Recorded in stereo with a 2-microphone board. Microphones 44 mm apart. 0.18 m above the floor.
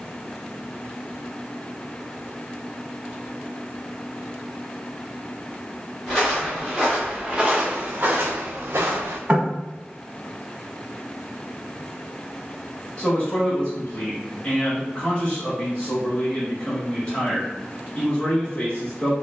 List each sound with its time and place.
6.1 s footsteps: 10° left (ahead or behind), 1.5 m; by 9.2 s 75° right (ahead or behind), 0.9 m
9.3 s knocking: 25° right (ahead or behind), 0.9 m
13.0 s a man speaking: 25° left (ahead or behind), 1.2 m